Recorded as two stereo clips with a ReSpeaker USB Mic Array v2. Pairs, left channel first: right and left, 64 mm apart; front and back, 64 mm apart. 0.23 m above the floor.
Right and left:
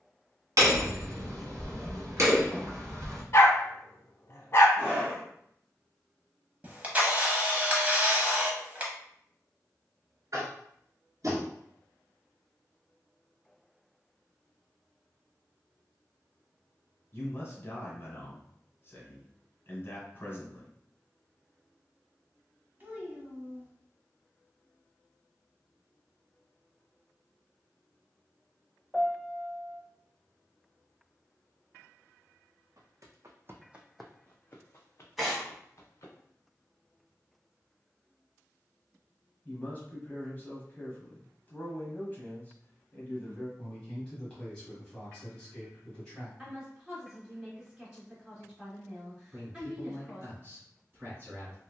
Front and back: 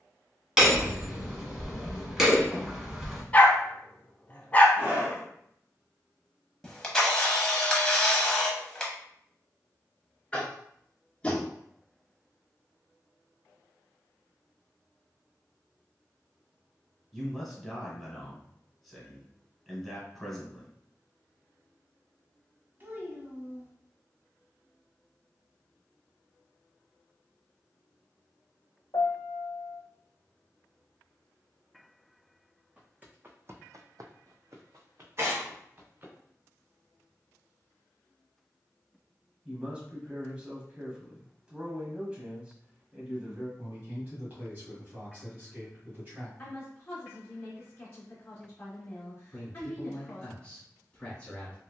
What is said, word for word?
You must die, madame, said he, and that presently. He must prepare himself carefully, throw away no chance, and do the very... When we came to the place where the fox had escaped with the trap... I must positively make a sketch of the cottage by the mill. When and people even, like course... us, threats are out of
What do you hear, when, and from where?
0.6 s hammering: 100° left, 1.2 m
3.3 s a dog barking: 60° right, 0.6 m
4.8 s a scream: 145° left, 1.9 m
6.6 s a camera shutter: 60° left, 0.8 m
10.3 s tapping: 70° left, 0.9 m
17.1 s a man speaking: 95° right, 1.4 m
22.8 s a child speaking: 135° left, 1.0 m
28.9 s a piano: 10° left, 1.1 m
32.8 s footsteps: 105° left, 0.9 m; by 36.1 s 125° right, 1.9 m
35.2 s tearing paper: 175° left, 1.1 m
39.5 s a man speaking: 120° right, 1.1 m
43.6 s a man speaking: 150° right, 1.5 m
46.4 s a woman speaking: 25° left, 1.0 m
49.3 s a man speaking: 60° left, 1.8 m